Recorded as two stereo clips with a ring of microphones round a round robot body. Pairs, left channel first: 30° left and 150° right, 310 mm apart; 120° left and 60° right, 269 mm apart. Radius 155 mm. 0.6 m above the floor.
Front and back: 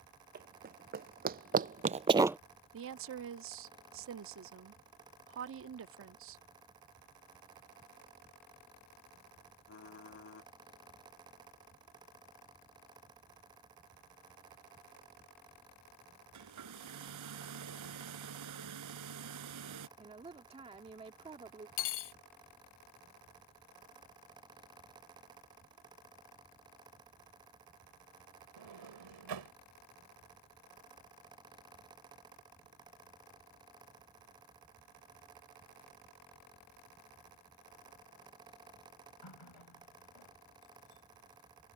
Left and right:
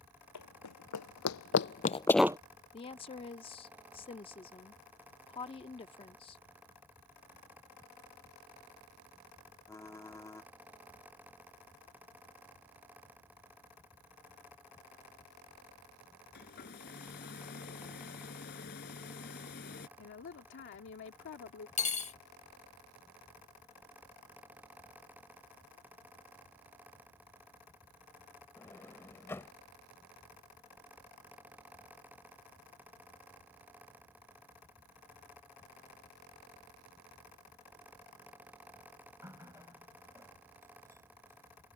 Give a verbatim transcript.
The answer is cynicism, haughty indifference. In a little time, you may probably...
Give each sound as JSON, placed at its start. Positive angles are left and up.
{"t": 0.3, "sound": "running footsteps", "azimuth_deg": 150}
{"t": 2.7, "sound": "a woman speaking", "azimuth_deg": -175}
{"t": 9.7, "sound": "typing on a keyboard", "azimuth_deg": 45}
{"t": 16.3, "sound": "a hair dryer", "azimuth_deg": 180}
{"t": 20.0, "sound": "a woman speaking", "azimuth_deg": 145}
{"t": 21.8, "sound": "cutlery clinking", "azimuth_deg": 55}
{"t": 28.6, "sound": "a sliding door", "azimuth_deg": -160}
{"t": 39.2, "sound": "a running tap", "azimuth_deg": 20}